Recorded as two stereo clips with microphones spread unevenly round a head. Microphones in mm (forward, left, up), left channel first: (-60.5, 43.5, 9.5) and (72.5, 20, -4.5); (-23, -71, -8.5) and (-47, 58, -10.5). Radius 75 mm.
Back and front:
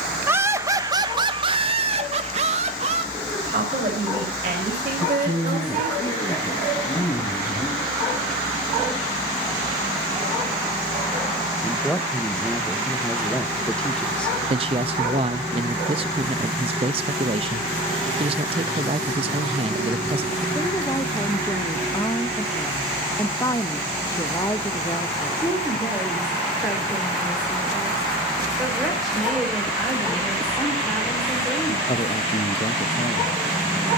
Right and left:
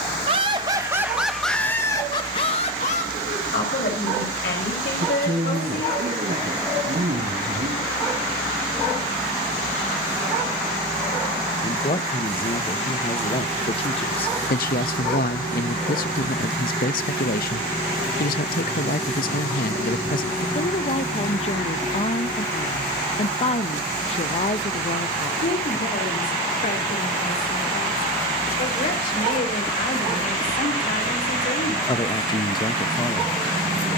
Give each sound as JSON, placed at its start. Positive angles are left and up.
{"t": 0.3, "sound": "laughter", "azimuth_deg": 55, "distance_m": 1.3}
{"t": 3.1, "sound": "a woman speaking", "azimuth_deg": -60, "distance_m": 4.5}
{"t": 5.0, "sound": "a man speaking", "azimuth_deg": 100, "distance_m": 9.0}
{"t": 11.6, "sound": "a man speaking", "azimuth_deg": -105, "distance_m": 1.0}
{"t": 14.5, "sound": "a man speaking", "azimuth_deg": -55, "distance_m": 0.6}
{"t": 20.6, "sound": "a woman speaking", "azimuth_deg": -115, "distance_m": 0.6}
{"t": 25.4, "sound": "a woman speaking", "azimuth_deg": -95, "distance_m": 4.5}
{"t": 31.9, "sound": "a man speaking", "azimuth_deg": -135, "distance_m": 0.7}